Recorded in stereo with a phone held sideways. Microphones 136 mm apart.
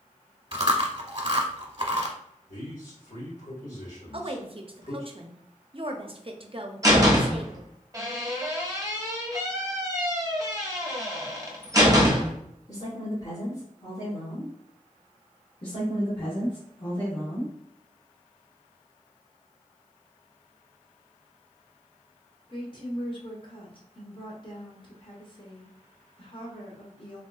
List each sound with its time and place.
0.5 s chewing: 40° right (ahead or behind), 0.8 m
2.5 s a man speaking: 65° left (ahead or behind), 1.5 m
4.1 s a woman speaking: 45° right (ahead or behind), 0.5 m
6.8 s a door slam: 25° right (ahead or behind), 0.8 m
12.7 s a woman speaking: 55° left (ahead or behind), 1.8 m
15.6 s a woman speaking: 40° left (ahead or behind), 1.1 m
22.5 s a woman speaking: 35° left (ahead or behind), 0.9 m